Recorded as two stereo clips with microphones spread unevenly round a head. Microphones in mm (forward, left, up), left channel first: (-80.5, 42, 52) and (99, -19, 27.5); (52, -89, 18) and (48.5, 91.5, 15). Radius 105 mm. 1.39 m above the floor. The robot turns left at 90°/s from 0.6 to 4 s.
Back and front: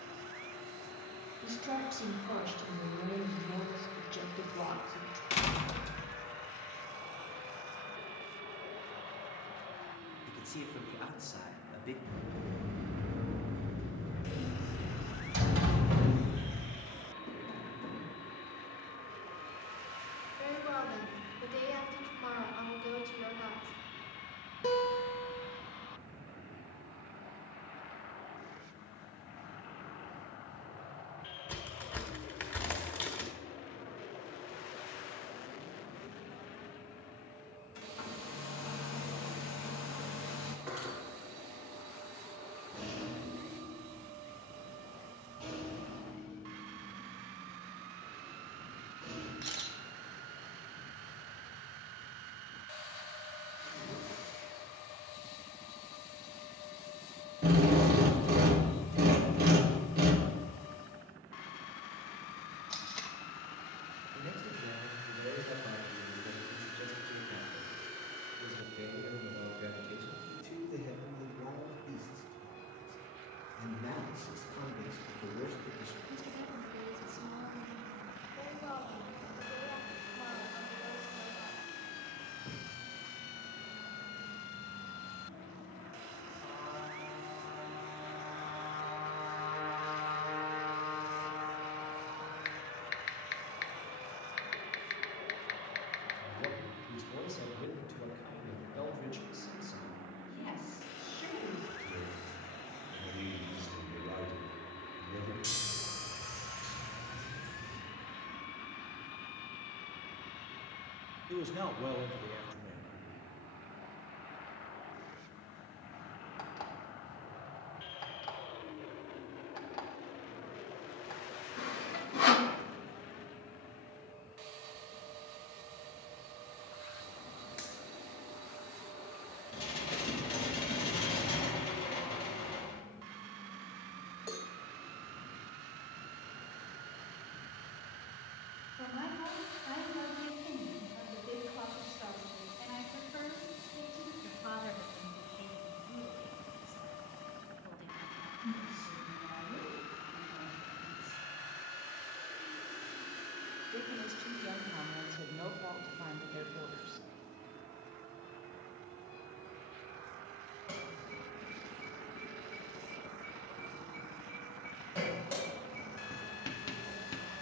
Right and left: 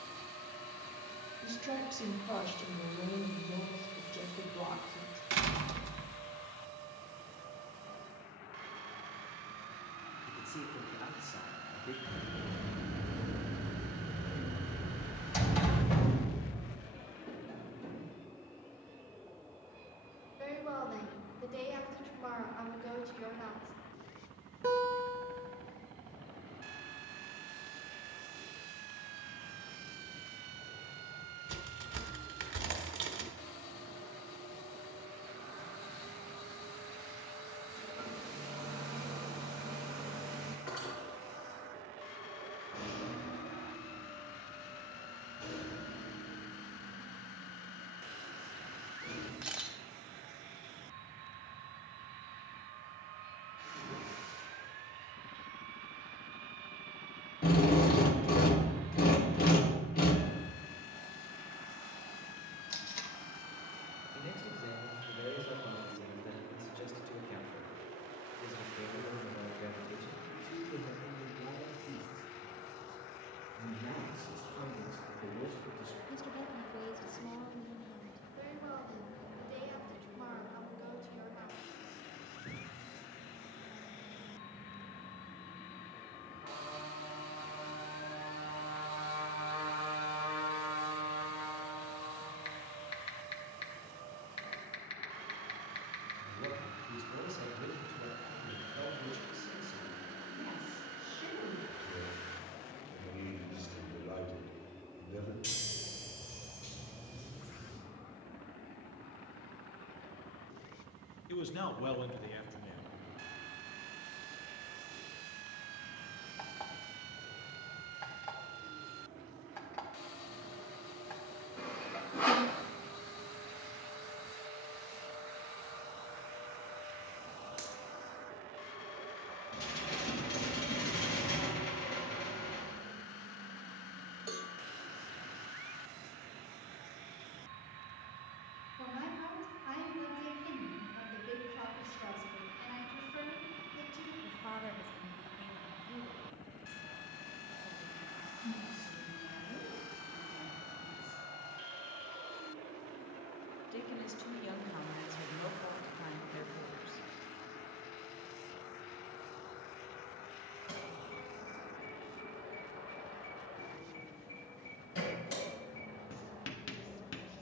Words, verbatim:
His tracks seem crushed in the array of enormous projected blocks of traffic. You could see from the outside a big Very well then. The day after tomorrow I will go to your house. He next examined the various hypotheses that had been suggested to account for it. Was it a failure of magnetic gravitation? Two they had only wild beasts hypotheses. And now six findings of the worst condition. Mister Bentley gazed with small unmoving eyes. Very well then. The day after tomorrow I will go to your house. A woman whose voice had risen to a kind of eldritch sing-song. Yes, sure. Well, pleased and delighted. Never... It was now well into the afternoon. For my part, I am of the opinion of the good clock of Strasbourg, and I prefer it to the clock of everything that came before it, said Helen, holding her head. Certainly I would, replied Prudence. Dick and his two young comrades had no fault to find with their quarters.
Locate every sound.
1.4 s a woman speaking: 70° left, 1.3 m; by 5.2 s 165° right, 1.3 m
5.3 s a door slam: 110° left, 0.6 m
10.3 s a man speaking: 150° right, 0.9 m
12.1 s a sliding door: 45° right, 2.5 m
17.3 s tapping: 175° left, 1.4 m
20.4 s a woman speaking: straight behind, 1.6 m
24.6 s a guitar: 165° left, 0.7 m
31.5 s a crack: 80° left, 1.0 m
37.8 s a hair dryer: 160° left, 0.8 m
40.7 s cutlery clinking: 100° right, 4 m
42.7 s a rattle: 110° right, 4.5 m
49.4 s a camera shutter: 5° left, 1.0 m
53.6 s a splash: 170° left, 4.5 m
57.4 s a drill: 55° right, 0.9 m
62.7 s tape being pulled: 120° right, 0.7 m
64.1 s a man speaking: 45° right, 1.5 m
70.3 s a man speaking: 145° right, 1.6 m
76.1 s a woman speaking: 20° right, 0.8 m
78.4 s a woman speaking: 85° left, 1.3 m
82.4 s a thud: 165° right, 3 m
86.4 s a trumpet: 115° right, 3.5 m
92.5 s typing on a keyboard: 155° right, 0.5 m
96.2 s a man speaking: 120° left, 1.9 m
100.3 s a woman speaking: 145° left, 3.5 m
101.7 s a man speaking: 90° right, 3 m
105.4 s a chime: 130° right, 2.5 m
111.3 s a man speaking: 95° right, 0.7 m
116.4 s an alarm clock: 160° right, 0.8 m
121.6 s sawing: 170° right, 0.7 m
127.6 s a dropped coin: 90° left, 1.1 m
129.5 s dishes clattering: 135° right, 1.3 m
134.3 s a cowbell: 100° left, 0.7 m
138.8 s a woman speaking: 120° right, 3 m
144.2 s a woman speaking: 170° right, 1.1 m
148.4 s a woman speaking: 145° right, 1.9 m
153.7 s a woman speaking: 85° right, 0.8 m
160.7 s an alarm: 115° right, 4 m
166.1 s writing: 125° right, 0.6 m